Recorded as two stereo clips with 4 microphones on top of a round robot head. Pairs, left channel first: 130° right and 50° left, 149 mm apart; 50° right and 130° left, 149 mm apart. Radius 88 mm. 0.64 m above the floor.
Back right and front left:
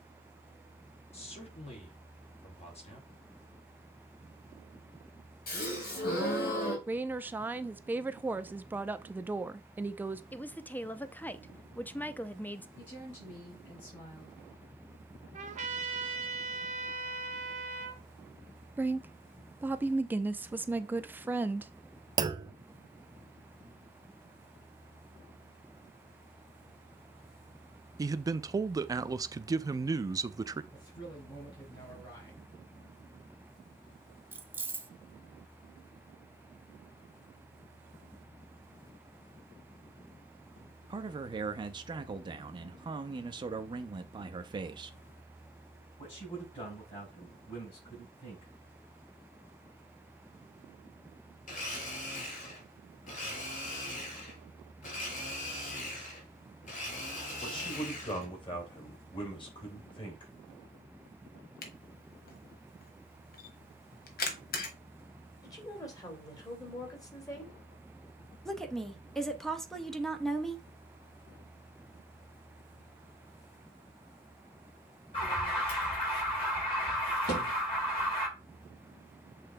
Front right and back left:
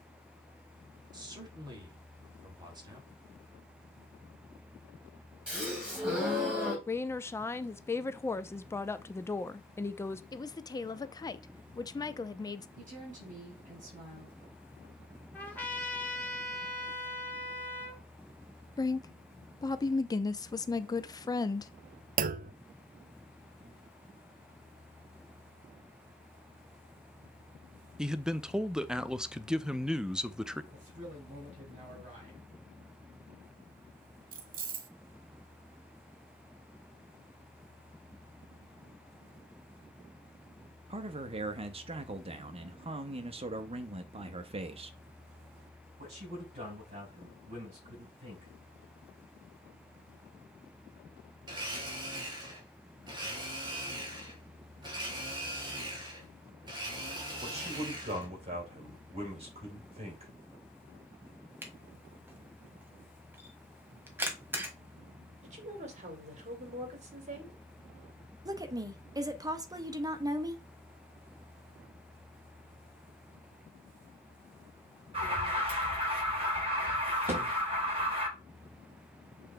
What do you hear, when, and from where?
1.1 s a man speaking: 170° right, 2.5 m
5.5 s a gasp: 145° right, 3.5 m
6.9 s a woman speaking: 5° right, 0.5 m
10.3 s a woman speaking: 65° right, 0.5 m
12.8 s a woman speaking: 170° left, 3.5 m
15.3 s a trumpet: 25° left, 1.4 m
18.8 s a woman speaking: 15° right, 0.6 m
22.2 s a clunk: 110° left, 0.5 m
28.0 s a man speaking: 50° left, 0.5 m
30.7 s a man speaking: 170° left, 4.5 m
34.3 s keys jangling: 125° left, 1.1 m
40.9 s a man speaking: 100° left, 0.7 m
46.0 s a man speaking: 175° left, 5 m
51.5 s a blender: 170° right, 3 m
57.4 s a man speaking: 175° left, 3.5 m
61.6 s a camera shutter: 155° right, 1.4 m
65.4 s a woman speaking: 165° left, 2.5 m
68.5 s a woman speaking: 145° left, 1.0 m
75.1 s an alarm: straight behind, 4 m
77.3 s a thud: 155° right, 3.5 m